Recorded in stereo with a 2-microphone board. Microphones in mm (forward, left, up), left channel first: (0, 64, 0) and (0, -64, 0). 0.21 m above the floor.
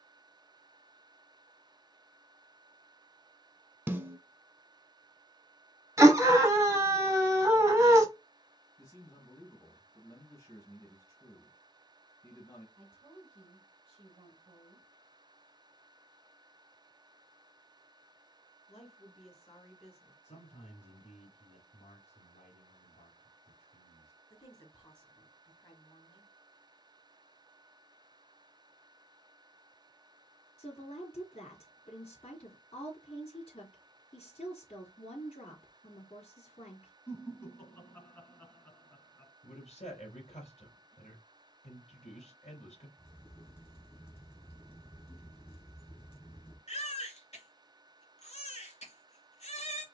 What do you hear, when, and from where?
3.9 s a snare drum: 15° right (ahead or behind), 0.9 m
6.0 s a scream: 20° right (ahead or behind), 1.2 m
8.8 s a man speaking: 20° left (ahead or behind), 1.2 m
12.8 s a woman speaking: 40° right (ahead or behind), 1.5 m
18.7 s a woman speaking: 60° left (ahead or behind), 2.5 m
20.2 s a man speaking: 55° left (ahead or behind), 2 m
24.3 s a woman speaking: 35° left (ahead or behind), 2.5 m
30.6 s a woman speaking: 55° left (ahead or behind), 2.5 m
37.1 s laughter: 20° left (ahead or behind), 1.9 m
39.4 s a man speaking: 60° left (ahead or behind), 3 m
43.0 s a crack: 20° left (ahead or behind), 1.9 m
46.7 s a baby crying: 65° left (ahead or behind), 2.0 m